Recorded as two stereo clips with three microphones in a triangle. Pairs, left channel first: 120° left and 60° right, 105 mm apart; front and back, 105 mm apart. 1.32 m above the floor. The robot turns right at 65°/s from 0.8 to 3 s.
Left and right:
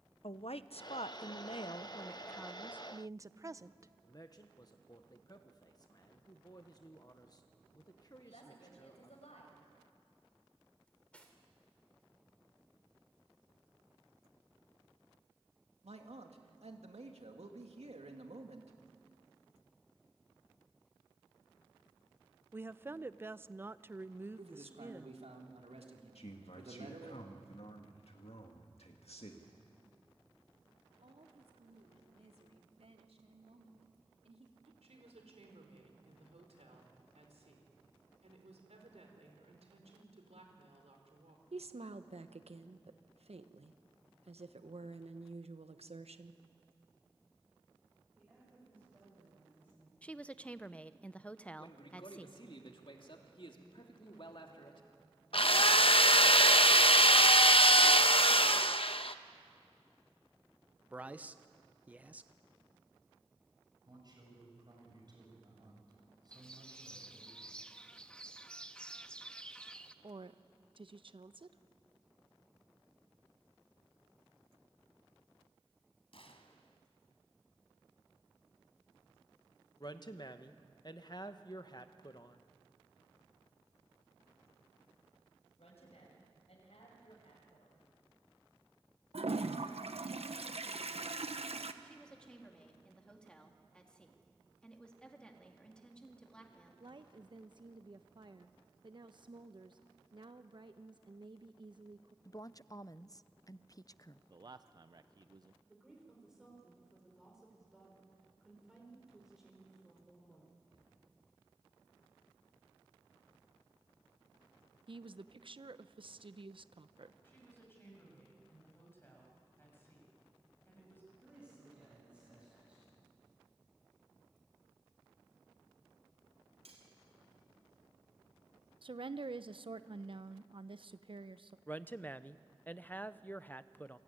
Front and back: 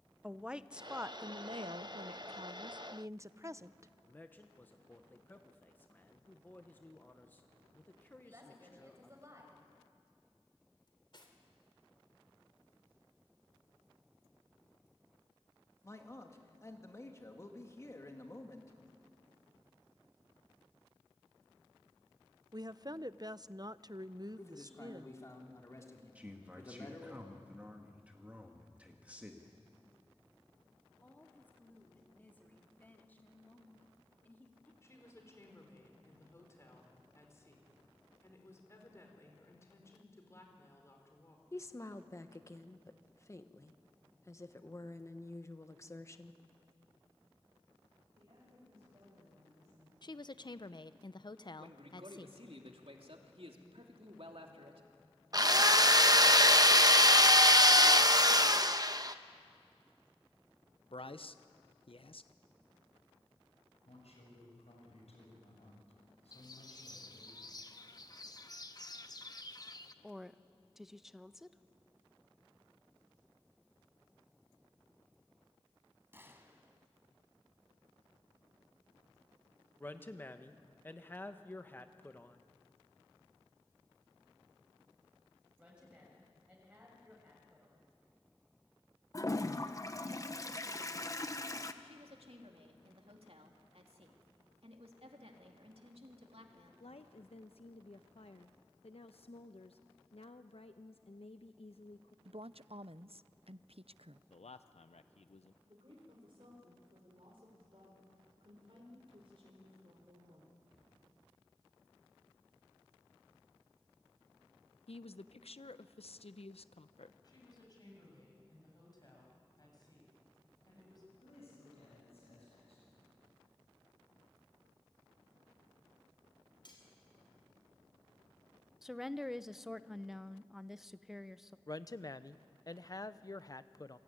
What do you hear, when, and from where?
0.2 s a woman speaking: 100° left, 0.7 m; by 3.9 s 120° right, 0.7 m
4.0 s a man speaking: 70° left, 1.2 m
8.2 s a woman speaking: 120° left, 6 m
10.9 s cutlery clinking: 40° left, 3 m
15.8 s a man speaking: 60° right, 2.5 m
22.5 s a woman speaking: 130° right, 0.6 m
24.4 s a man speaking: 60° right, 3 m
26.1 s a man speaking: 105° left, 1.7 m
31.0 s a woman speaking: 75° right, 3 m
34.8 s a woman speaking: 65° right, 5 m
41.5 s a woman speaking: 60° right, 1.3 m
48.1 s a woman speaking: 130° right, 7.5 m
50.0 s a woman speaking: 40° left, 0.8 m
51.6 s a man speaking: 155° left, 3 m
55.3 s a drill: 135° left, 0.7 m
60.9 s a man speaking: 15° left, 1.0 m
63.9 s a man speaking: 10° right, 7 m
66.3 s a bird: 40° left, 0.9 m
70.0 s a woman speaking: 95° right, 0.9 m
76.1 s a gunshot: 115° left, 2.5 m
79.8 s a woman speaking: 70° left, 1.1 m
85.6 s a woman speaking: 100° left, 7 m
89.1 s a toilet flushing: 55° right, 1.1 m
91.8 s a woman speaking: 160° right, 3 m
96.8 s a woman speaking: 20° right, 0.8 m
102.2 s a woman speaking: 170° left, 0.5 m
104.3 s a man speaking: 10° right, 0.5 m
105.6 s a woman speaking: 145° right, 4 m
110.7 s a cupboard door: 95° right, 9.5 m
114.9 s a woman speaking: 20° right, 0.7 m
117.2 s a woman speaking: 50° left, 7.5 m
121.2 s a man speaking: 20° left, 10 m
126.7 s cutlery clinking: 45° right, 4 m
128.8 s a woman speaking: 95° right, 0.7 m
131.7 s a woman speaking: 50° left, 0.7 m